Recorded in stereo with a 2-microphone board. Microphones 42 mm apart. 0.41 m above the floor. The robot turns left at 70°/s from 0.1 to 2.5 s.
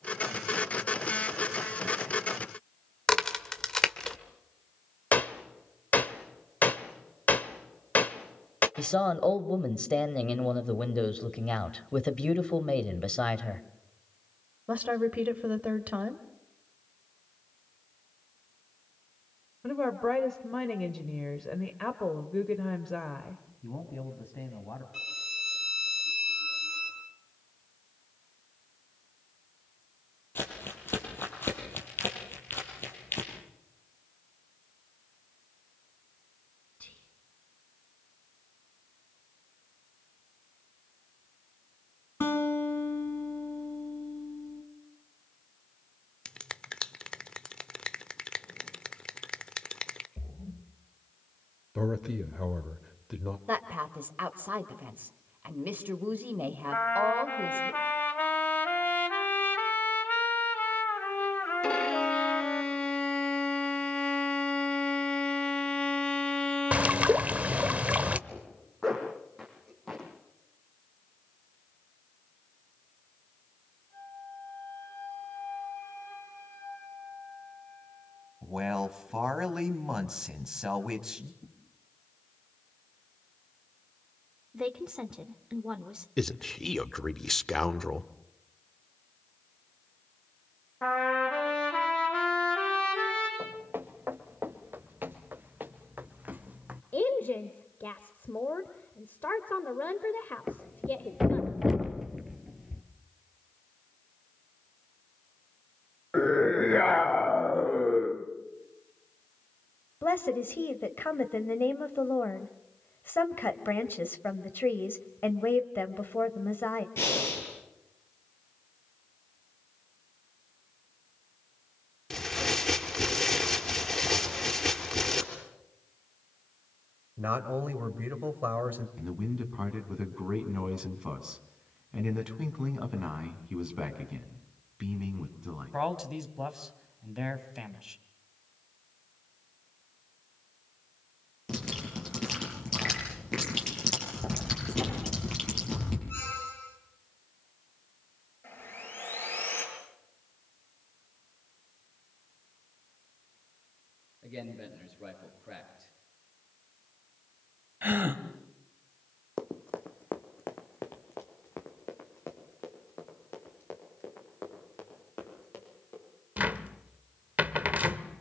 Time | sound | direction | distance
3.1 | a crack | 15° left (ahead or behind) | 1.5 m
5.1 | a gunshot | 45° left (ahead or behind) | 1.2 m
8.8 | a man speaking | 25° left (ahead or behind) | 1.5 m
14.7 | a woman speaking | 40° right (ahead or behind) | 1.5 m
19.6 | a woman speaking | 10° left (ahead or behind) | 1.5 m
23.6 | a man speaking | 70° left (ahead or behind) | 3 m
24.9 | a violin | 10° right (ahead or behind) | 5 m
30.4 | crumpling | 60° left (ahead or behind) | 5 m
36.8 | whispering | 45° left (ahead or behind) | 5 m
42.2 | a guitar | 70° left (ahead or behind) | 2.5 m
46.2 | a finger snap | 20° left (ahead or behind) | 0.6 m
50.2 | a splash | 5° right (ahead or behind) | 2.5 m
51.8 | a man speaking | 10° right (ahead or behind) | 1.1 m
53.5 | a woman speaking | 50° right (ahead or behind) | 1.6 m
56.7 | a trumpet | 50° left (ahead or behind) | 1.9 m
61.6 | a violin | 20° left (ahead or behind) | 1.6 m
66.7 | a bird | 35° right (ahead or behind) | 0.8 m
68.3 | a zipper | 15° left (ahead or behind) | 7 m
73.9 | a flute | 80° left | 6 m
78.4 | a man speaking | 15° right (ahead or behind) | 2 m
81.4 | a whoosh | 85° left | 7 m
84.5 | a woman speaking | 20° right (ahead or behind) | 0.9 m
86.2 | a man speaking | 10° left (ahead or behind) | 0.8 m
90.8 | a trumpet | 25° left (ahead or behind) | 8 m
93.4 | footsteps | 60° right (ahead or behind) | 3.5 m
96.9 | a woman speaking | 50° left (ahead or behind) | 1.1 m
100.5 | a thud | 5° right (ahead or behind) | 3 m
106.1 | a scream | 25° left (ahead or behind) | 2.5 m
110.0 | a woman speaking | 55° left (ahead or behind) | 1.7 m
117.0 | breathing | 75° left (ahead or behind) | 5.5 m
122.1 | tearing paper | 15° left (ahead or behind) | 3 m
127.2 | a man speaking | 55° right (ahead or behind) | 2 m
129.0 | a man speaking | 15° right (ahead or behind) | 4 m
135.7 | a man speaking | 10° right (ahead or behind) | 2.5 m
141.5 | dripping | 15° left (ahead or behind) | 8 m
146.1 | a squeak | 65° left (ahead or behind) | 4 m
148.4 | sawing | 65° left (ahead or behind) | 9.5 m
154.2 | a man speaking | 5° left (ahead or behind) | 7.5 m
157.8 | a gasp | 60° right (ahead or behind) | 1.4 m
159.4 | running footsteps | 15° left (ahead or behind) | 1.3 m
166.4 | a cupboard door | 40° right (ahead or behind) | 1.2 m